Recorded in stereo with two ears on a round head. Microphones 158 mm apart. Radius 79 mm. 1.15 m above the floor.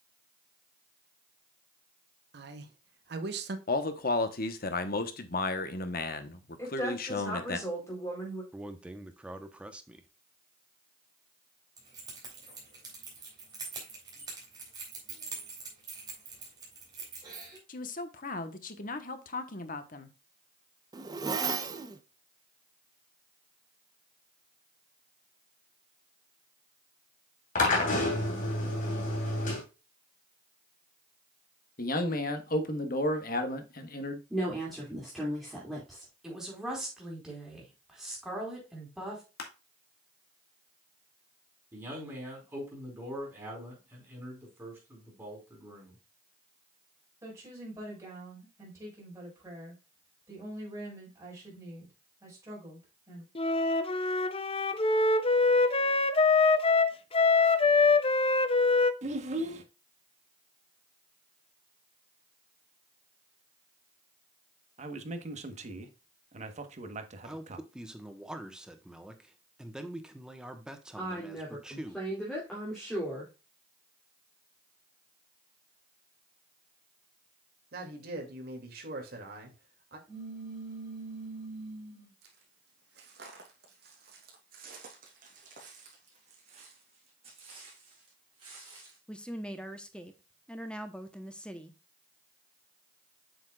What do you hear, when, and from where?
2.3 s a man speaking: 65° right (ahead or behind), 0.9 m
3.7 s a man speaking: 55° left (ahead or behind), 1.0 m
6.6 s a woman speaking: 15° left (ahead or behind), 4 m
8.5 s a man speaking: 5° right (ahead or behind), 0.9 m
11.8 s keys jangling: 25° right (ahead or behind), 3.5 m
17.7 s a woman speaking: 50° left (ahead or behind), 1.0 m
20.9 s a zipper: 25° right (ahead or behind), 0.7 m
27.6 s a drill: 50° left (ahead or behind), 3 m
31.8 s a man speaking: 55° left (ahead or behind), 1.3 m
34.3 s a woman speaking: centre (ahead or behind), 2.5 m
36.2 s a woman speaking: 5° right (ahead or behind), 4.5 m
39.4 s crushing: 60° left (ahead or behind), 1.9 m
41.7 s a man speaking: 15° right (ahead or behind), 4.5 m
47.2 s a woman speaking: 20° right (ahead or behind), 5 m
53.4 s a flute: 30° left (ahead or behind), 0.5 m
59.0 s a child speaking: 40° right (ahead or behind), 1.1 m
64.8 s a man speaking: 40° right (ahead or behind), 1.2 m
67.2 s a man speaking: 5° right (ahead or behind), 1.1 m
71.0 s a woman speaking: centre (ahead or behind), 2.5 m
77.7 s a man speaking: 60° right (ahead or behind), 2.5 m
80.1 s a pop: 20° right (ahead or behind), 5.5 m
82.2 s footsteps: 65° right (ahead or behind), 3 m; by 89.0 s 25° right (ahead or behind), 5.5 m
89.1 s a woman speaking: 5° left (ahead or behind), 0.8 m